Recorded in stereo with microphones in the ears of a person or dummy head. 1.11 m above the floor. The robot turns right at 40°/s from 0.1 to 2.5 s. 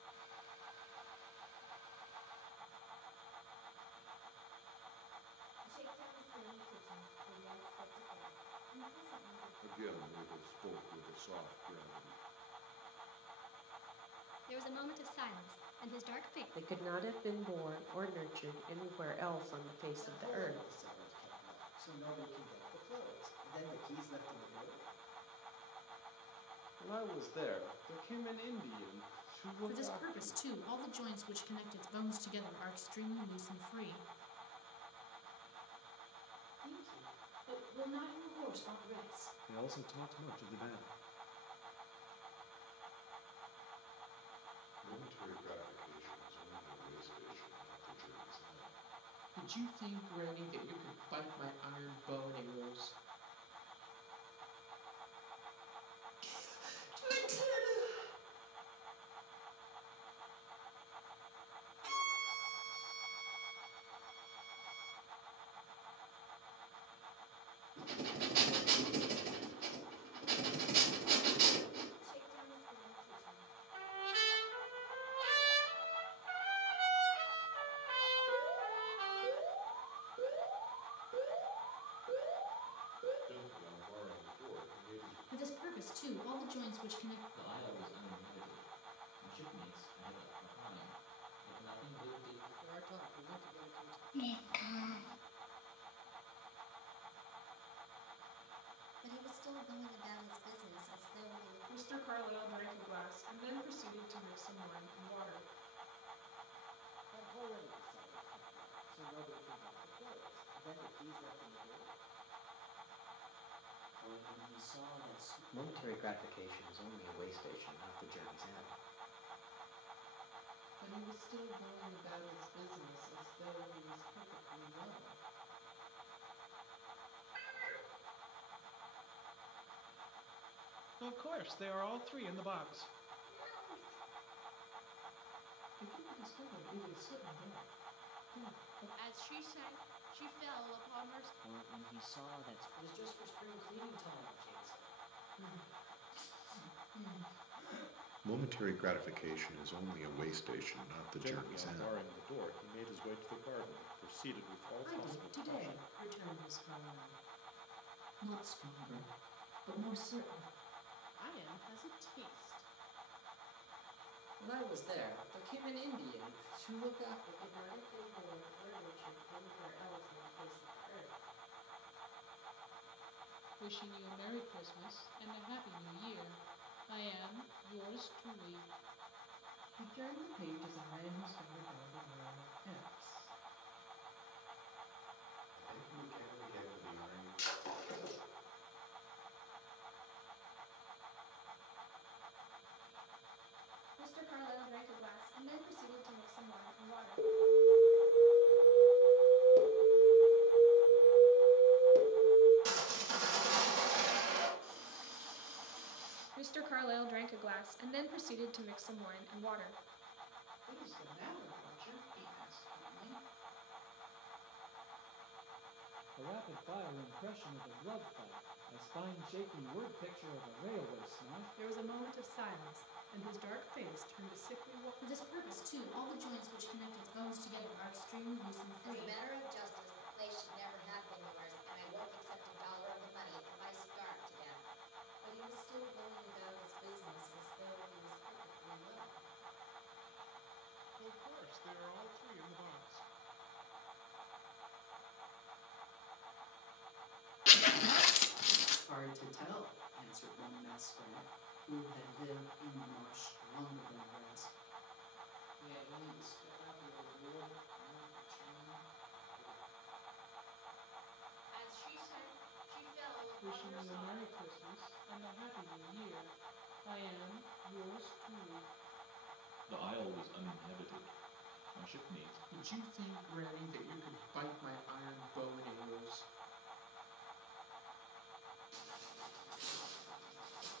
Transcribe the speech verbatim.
Shakedown is fairly efficient, but yet skeptical. Implicitly, again, Mabel spoke with a soft gravity. There was a moment of silence, and his dark figure... They could not have been born or nurtured anywhere else on the face of the earth. The servant kept locked, so nobody could get at the clothes. And then the keys left in the room. While I was there, there came an Indian to look. For this purpose, too, all the joints which connect its bones together are extremely loose and free. Thank you. But will not your horse want rest? He also talked much of the battle. Momentary gratification is only a way station, not the journey's end. Did you think, Granny, that you could fight my iron bow and arrows? For this purpose, too, all the joints which connect... The isle was uninhabited. My shipmates I had left behind, yet nothing lived in... After our talk, we went together to... But he was still going about his business as though he was... Mister Carlyle drank a glass and then proceeded to mix some wine and water. That hole in the cellar is kept locked, so nobody can get at the clothes. And then the keys left in the door. But when he saw that... Momentary gratification is only a way station, not the journey's end. But he was still going about his business as though he was perfectly well. Well, of course, they are all three in the box. No. If you could discover it is certain death, death. Of... As she sank, she fell upon her... Or when he saw that... It is just for spring cleaning time, Jane said. Momentary gratification is only a way station, not the Gently journey's end. Unbarring the door, he made his way to the garden and proceeded with all I possible did today, caution. Returned Miss Carlyle. Not stronger, but more certain. Iron has a taste. When I was there, there came an Indian to look after... They could not have been born or nurtured anywhere else on the face of the earth. Wishing you a Merry Christmas and a Happy New Year, I am yours truly. He turned the page as a man whose finger bounded around X. Thank you again and again for the iron. Mister Carlyle drank a glass and then proceeded to mix some wine and water. Mister Carlyle drank a glass and then proceeded to mix some wine and water. What is the matter, Roger? He asked calmly. A rapid-fire impression of a glove fight, a spine-shaking word picture of a railway smash. There was a moment of silence, and his dark face turned a sickly white. For this purpose, too, all the joints which connect its bones together are extremely loose and free. As a matter of justice, the place should never have been yours, and I won't accept a dollar of the money if I starve to death. But he was still going about his business as though he was perfectly well. Well, of course, they are all three in the box. Hard to tell, answered one muskrat, who had lived in the marsh longer than the rest. He had only to step out into the world, mount the chain, or... As she sank, she fell upon Wishing her you side. A Merry Christmas and a Happy New Year, I am yours truly. The isle was uninhabited. My shipmates... Did you think, Granny, that you could fight my iron bow and arrows?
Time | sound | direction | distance
5.6 | a woman speaking | 75° right (ahead or behind) | 2.5 m
9.6 | a man speaking | 55° right (ahead or behind) | 0.9 m
14.5 | a woman speaking | 45° left (ahead or behind) | 0.9 m
16.6 | a woman speaking | 15° right (ahead or behind) | 0.7 m
20.0 | a man speaking | 80° left | 2.5 m
26.8 | a man speaking | 15° left (ahead or behind) | 0.8 m
29.6 | a woman speaking | 65° left (ahead or behind) | 0.9 m
36.6 | a woman speaking | 70° right (ahead or behind) | 4 m
39.5 | a man speaking | 55° left (ahead or behind) | 0.6 m
44.8 | a man speaking | 50° left (ahead or behind) | 3 m
49.4 | a man speaking | 35° right (ahead or behind) | 1.6 m
56.2 | a sneeze | 80° right | 1.7 m
61.8 | a violin | 85° right | 5.5 m
67.8 | breathing | 55° right (ahead or behind) | 2.5 m
72.0 | a woman speaking | 80° left | 3.5 m
73.7 | a trumpet | 35° right (ahead or behind) | 2 m
78.3 | an alarm | 70° right (ahead or behind) | 1.9 m
83.3 | a man speaking | 5° right (ahead or behind) | 2.0 m
85.3 | a woman speaking | 50° left (ahead or behind) | 1.2 m
87.3 | a man speaking | 85° left | 2.5 m
92.5 | a man speaking | 55° right (ahead or behind) | 1.3 m
94.1 | a child speaking | 45° left (ahead or behind) | 0.7 m
99.0 | a woman speaking | 80° right | 1.7 m
101.7 | a woman speaking | 75° right (ahead or behind) | 2.5 m
107.1 | a man speaking | 10° right (ahead or behind) | 1.1 m
114.0 | a man speaking | 80° right | 5.5 m
115.5 | a man speaking | 20° left (ahead or behind) | 1.0 m
120.8 | a woman speaking | 60° right (ahead or behind) | 1.3 m
127.3 | a cat meowing | 45° right (ahead or behind) | 1.9 m
131.0 | a man speaking | centre (ahead or behind) | 0.8 m
133.3 | a child speaking | 40° left (ahead or behind) | 1.4 m
135.8 | a woman speaking | 35° left (ahead or behind) | 1.9 m
139.0 | a woman speaking | 70° right (ahead or behind) | 1.0 m
141.4 | a man speaking | centre (ahead or behind) | 0.6 m
142.8 | a man speaking | 60° left (ahead or behind) | 3 m
145.4 | crying | 70° left (ahead or behind) | 3 m
148.2 | a man speaking | 45° right (ahead or behind) | 0.6 m
151.2 | a man speaking | 40° left (ahead or behind) | 0.6 m
154.8 | a woman speaking | 90° left | 1.4 m
158.2 | a woman speaking | 60° right (ahead or behind) | 2 m
161.2 | a woman speaking | 20° left (ahead or behind) | 0.5 m
164.4 | a man speaking | 75° right (ahead or behind) | 2 m
167.2 | a woman speaking | 60° left (ahead or behind) | 5 m
173.6 | a woman speaking | 25° left (ahead or behind) | 1.0 m
179.8 | a woman speaking | 20° right (ahead or behind) | 1.4 m
185.6 | a man speaking | 80° right | 5.5 m
187.4 | breaking glass | 65° left (ahead or behind) | 4 m
194.0 | a woman speaking | 80° right | 1.0 m
197.2 | an alarm | 65° right (ahead or behind) | 1.8 m
202.7 | sawing | 70° right (ahead or behind) | 2.5 m
204.6 | a running tap | 10° right (ahead or behind) | 1.6 m
206.4 | a woman speaking | 55° right (ahead or behind) | 0.9 m
210.7 | a woman speaking | 45° right (ahead or behind) | 3.5 m
216.2 | a man speaking | 30° right (ahead or behind) | 0.6 m
221.6 | a woman speaking | 50° right (ahead or behind) | 1.0 m
225.0 | a woman speaking | 70° left (ahead or behind) | 2.5 m
228.8 | a woman speaking | 80° right | 4 m
235.2 | a woman speaking | 60° right (ahead or behind) | 4.5 m
241.0 | a man speaking | 55° right (ahead or behind) | 0.8 m
247.5 | a zipper | 40° left (ahead or behind) | 0.8 m
248.9 | a woman speaking | 50° left (ahead or behind) | 3 m
255.6 | a man speaking | 60° left (ahead or behind) | 3 m
261.5 | a woman speaking | 85° right | 5 m
263.4 | a woman speaking | 25° right (ahead or behind) | 1.4 m
269.7 | a man speaking | 40° right (ahead or behind) | 1.1 m
272.5 | a man speaking | 65° right (ahead or behind) | 1.6 m
278.7 | footsteps | 60° right (ahead or behind) | 2 m